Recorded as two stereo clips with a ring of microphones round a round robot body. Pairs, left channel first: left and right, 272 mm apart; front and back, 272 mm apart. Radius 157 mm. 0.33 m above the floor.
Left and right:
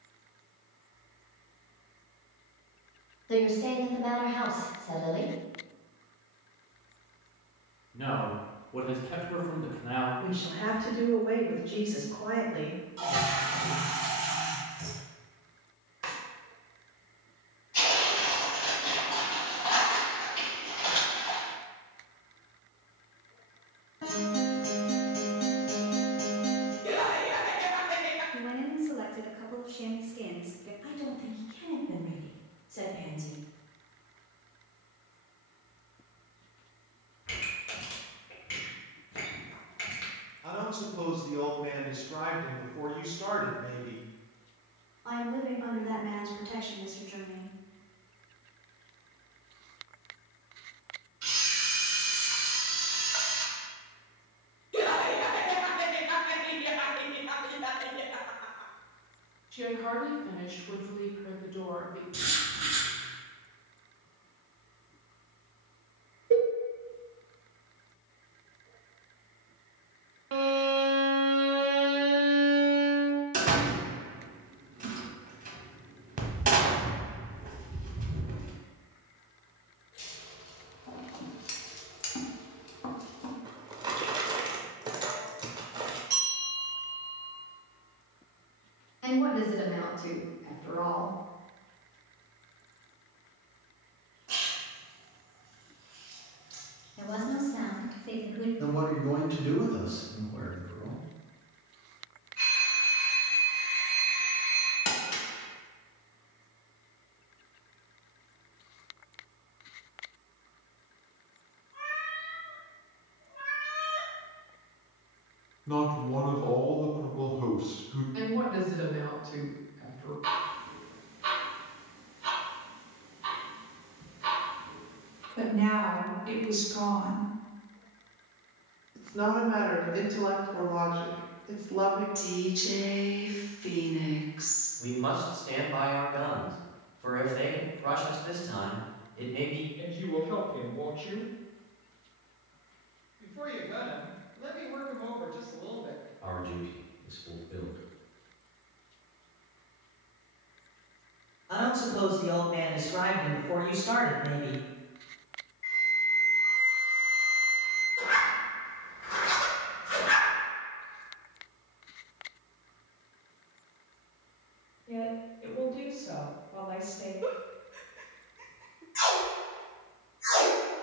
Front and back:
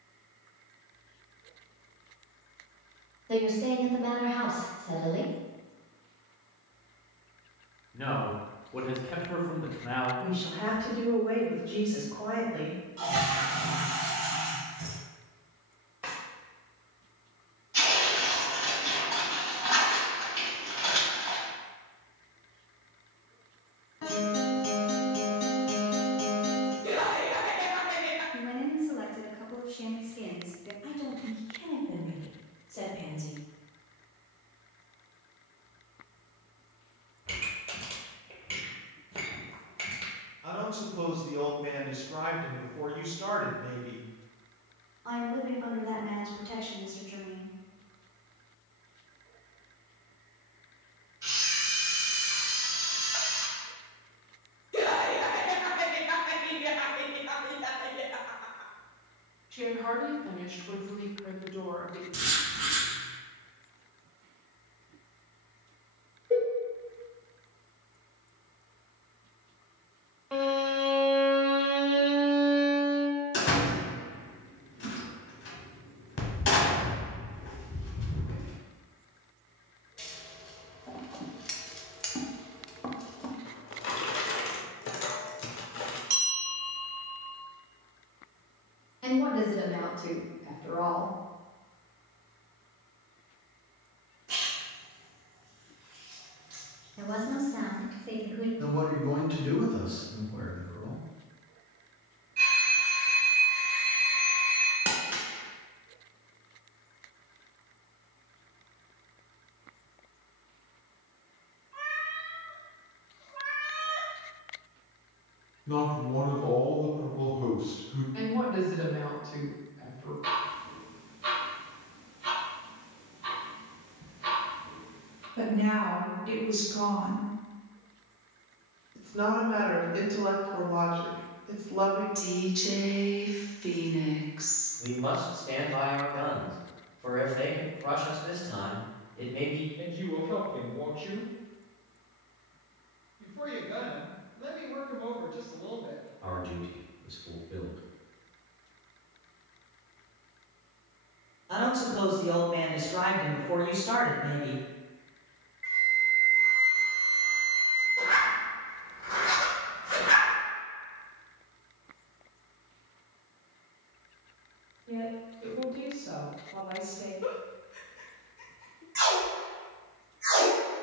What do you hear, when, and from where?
3.3 s a woman speaking: 120° left, 1.9 m; by 5.3 s 50° left, 2.5 m
7.9 s a man speaking: 75° left, 0.9 m
10.2 s a woman speaking: 105° right, 1.7 m
13.0 s a toilet flushing: 135° right, 0.7 m
16.0 s a drawer: 100° right, 1.0 m
17.7 s tearing paper: 100° left, 2.0 m
24.0 s a guitar: 35° left, 1.2 m
26.8 s laughter: 140° left, 1.2 m
28.3 s a woman speaking: 80° right, 0.8 m
30.8 s a woman speaking: 60° left, 1.3 m
37.2 s a pop: 115° left, 0.8 m
40.4 s a man speaking: 145° right, 0.9 m
45.0 s a woman speaking: 135° right, 1.1 m
51.2 s a camera shutter: 100° right, 0.9 m
54.7 s laughter: 55° left, 0.9 m
59.5 s a woman speaking: 95° left, 1.9 m
62.1 s writing: 160° right, 0.8 m
66.3 s a cowbell: 95° right, 0.7 m
70.3 s a violin: 95° right, 0.5 m
73.3 s a door slam: 35° right, 0.7 m
80.0 s scissors: 90° left, 0.7 m
83.5 s a drawer: 20° right, 0.5 m
86.1 s a bell: 170° right, 0.6 m
89.0 s a woman speaking: 70° left, 1.8 m
94.3 s a splash: 125° right, 1.1 m
97.0 s a woman speaking: 115° left, 0.9 m
98.6 s a man speaking: 35° left, 1.4 m
102.4 s a phone ringing: 155° right, 1.4 m
104.8 s crumpling: 95° left, 0.7 m
111.7 s a cat meowing: 155° left, 0.7 m
115.7 s a man speaking: 5° right, 1.0 m
118.1 s a woman speaking: 100° right, 1.6 m
120.2 s ticking: 130° right, 0.5 m
125.4 s a woman speaking: 140° right, 1.6 m
128.9 s a woman speaking: 140° right, 0.9 m
132.2 s a woman speaking: 85° left, 1.4 m
134.8 s a man speaking: 110° right, 1.2 m
139.8 s a woman speaking: 110° left, 1.4 m
143.2 s a woman speaking: 145° right, 1.6 m
146.2 s a man speaking: 160° left, 1.4 m
151.5 s a man speaking: 155° left, 1.5 m
155.6 s a flute: 100° left, 1.1 m
158.0 s a zipper: 70° left, 1.9 m
164.9 s a woman speaking: 160° left, 1.4 m
167.2 s a giggle: 10° right, 0.5 m
168.9 s tape being pulled: 130° left, 1.4 m